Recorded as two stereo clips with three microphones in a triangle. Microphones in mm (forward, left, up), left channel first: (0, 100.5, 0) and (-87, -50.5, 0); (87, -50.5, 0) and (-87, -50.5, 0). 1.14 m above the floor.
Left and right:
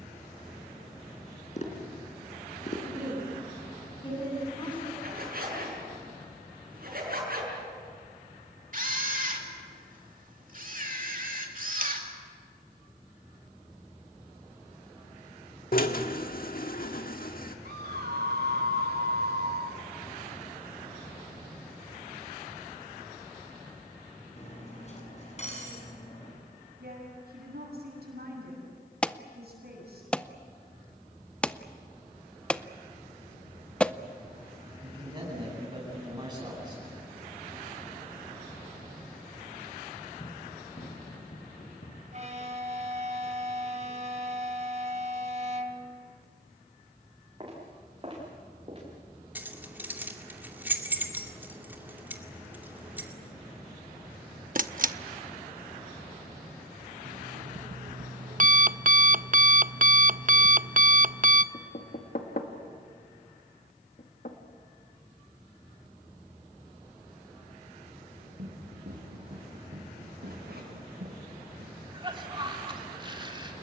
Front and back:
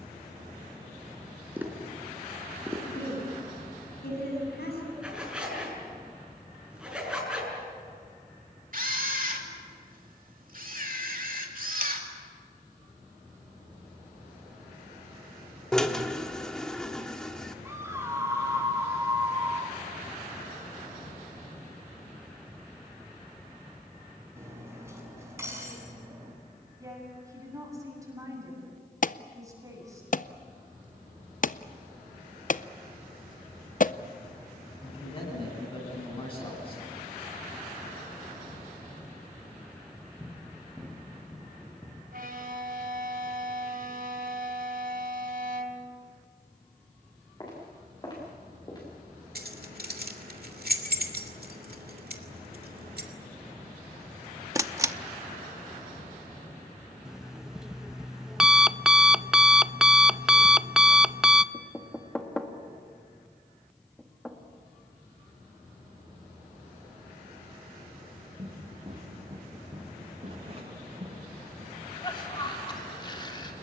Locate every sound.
1.6 s tapping: 100° left, 4 m
2.9 s a woman speaking: straight ahead, 8 m
5.0 s a zipper: 95° right, 7 m
8.7 s a camera shutter: 150° right, 2.5 m
15.7 s a drill: 85° left, 1.5 m
17.6 s a scream: 105° right, 2.5 m
24.4 s cutlery clinking: 105° left, 6 m
26.8 s a woman speaking: 110° right, 7 m
29.0 s an alarm: 20° right, 0.5 m
34.8 s a man speaking: 55° right, 9 m
40.2 s running footsteps: 90° left, 6 m; by 42.0 s 80° left, 5.5 m
42.1 s a violin: 160° right, 2.5 m
47.4 s footsteps: 60° right, 8.5 m; by 48.9 s 65° right, 7.5 m
49.4 s keys jangling: 160° left, 2 m
54.5 s a camera shutter: 110° right, 0.8 m
57.0 s an alarm clock: 95° right, 0.5 m
61.5 s knocking: 90° left, 1.8 m
68.4 s running footsteps: 125° right, 7 m; by 71.7 s 135° right, 8.5 m
71.9 s a cough: 60° right, 3.5 m